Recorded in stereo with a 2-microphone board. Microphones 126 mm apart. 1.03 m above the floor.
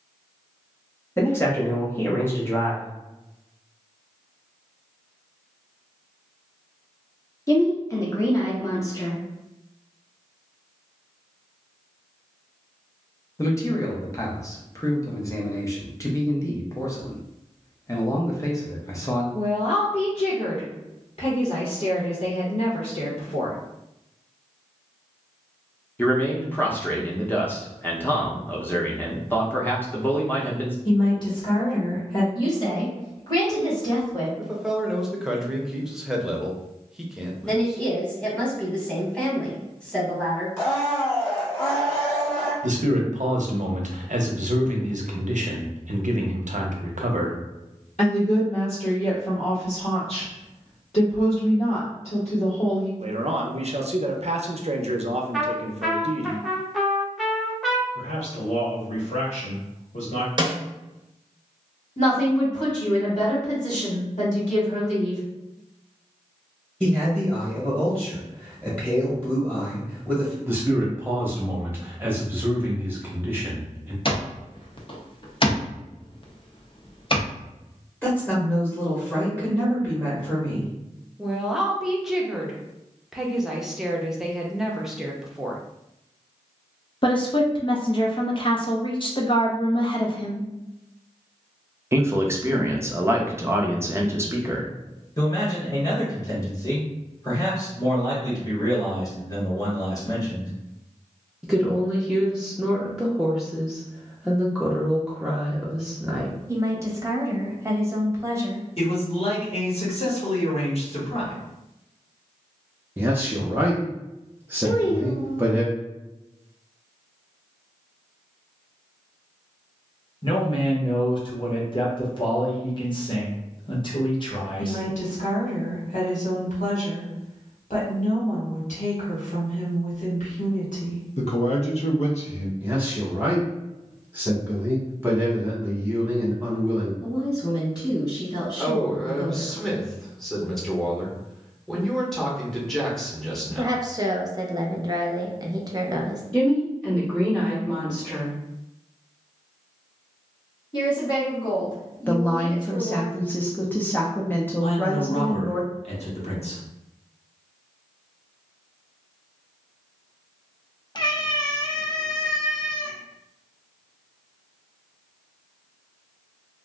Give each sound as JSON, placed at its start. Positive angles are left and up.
{"t": 1.2, "sound": "a man speaking", "side_deg": 20, "distance_m": 0.7}
{"t": 7.5, "sound": "a woman speaking", "side_deg": 25, "distance_m": 0.6}
{"t": 13.4, "sound": "a man speaking", "side_deg": 25, "distance_m": 0.6}
{"t": 19.3, "sound": "a woman speaking", "side_deg": 60, "distance_m": 0.9}
{"t": 26.0, "sound": "a man speaking", "side_deg": 15, "distance_m": 0.7}
{"t": 30.9, "sound": "a woman speaking", "side_deg": 40, "distance_m": 1.2}
{"t": 32.4, "sound": "a woman speaking", "side_deg": 30, "distance_m": 1.2}
{"t": 34.4, "sound": "a man speaking", "side_deg": -5, "distance_m": 0.6}
{"t": 37.4, "sound": "a woman speaking", "side_deg": 5, "distance_m": 1.1}
{"t": 40.6, "sound": "a blender", "side_deg": 30, "distance_m": 1.1}
{"t": 42.6, "sound": "a man speaking", "side_deg": -75, "distance_m": 0.6}
{"t": 48.0, "sound": "a woman speaking", "side_deg": 55, "distance_m": 1.2}
{"t": 53.0, "sound": "a man speaking", "side_deg": -60, "distance_m": 0.5}
{"t": 55.3, "sound": "a trumpet", "side_deg": 0, "distance_m": 0.6}
{"t": 57.9, "sound": "a man speaking", "side_deg": 70, "distance_m": 1.3}
{"t": 60.4, "sound": "a snare drum", "side_deg": -35, "distance_m": 0.7}
{"t": 62.0, "sound": "a woman speaking", "side_deg": 65, "distance_m": 1.5}
{"t": 66.8, "sound": "a man speaking", "side_deg": 0, "distance_m": 1.1}
{"t": 70.5, "sound": "a man speaking", "side_deg": -15, "distance_m": 1.0}
{"t": 74.0, "sound": "an alarm clock", "side_deg": 45, "distance_m": 0.6}
{"t": 78.0, "sound": "a woman speaking", "side_deg": 10, "distance_m": 1.0}
{"t": 81.2, "sound": "a woman speaking", "side_deg": -5, "distance_m": 0.6}
{"t": 87.0, "sound": "a woman speaking", "side_deg": 40, "distance_m": 0.6}
{"t": 91.9, "sound": "a man speaking", "side_deg": -20, "distance_m": 0.5}
{"t": 95.2, "sound": "a man speaking", "side_deg": 25, "distance_m": 0.9}
{"t": 101.4, "sound": "a woman speaking", "side_deg": -5, "distance_m": 0.6}
{"t": 106.5, "sound": "a woman speaking", "side_deg": -20, "distance_m": 0.8}
{"t": 108.8, "sound": "a man speaking", "side_deg": 50, "distance_m": 1.4}
{"t": 113.0, "sound": "a man speaking", "side_deg": -15, "distance_m": 0.5}
{"t": 114.6, "sound": "a child speaking", "side_deg": 40, "distance_m": 0.8}
{"t": 120.2, "sound": "a man speaking", "side_deg": 40, "distance_m": 1.0}
{"t": 124.6, "sound": "a woman speaking", "side_deg": 75, "distance_m": 1.5}
{"t": 131.2, "sound": "a man speaking", "side_deg": 60, "distance_m": 0.6}
{"t": 132.6, "sound": "a man speaking", "side_deg": -15, "distance_m": 1.0}
{"t": 137.0, "sound": "a woman speaking", "side_deg": 35, "distance_m": 1.6}
{"t": 138.6, "sound": "a man speaking", "side_deg": 0, "distance_m": 0.9}
{"t": 143.6, "sound": "a woman speaking", "side_deg": -30, "distance_m": 0.6}
{"t": 146.3, "sound": "a woman speaking", "side_deg": 0, "distance_m": 1.0}
{"t": 150.7, "sound": "a woman speaking", "side_deg": 35, "distance_m": 0.9}
{"t": 152.1, "sound": "a woman speaking", "side_deg": 15, "distance_m": 0.5}
{"t": 154.6, "sound": "a man speaking", "side_deg": 55, "distance_m": 1.0}
{"t": 160.9, "sound": "a cat meowing", "side_deg": 35, "distance_m": 0.5}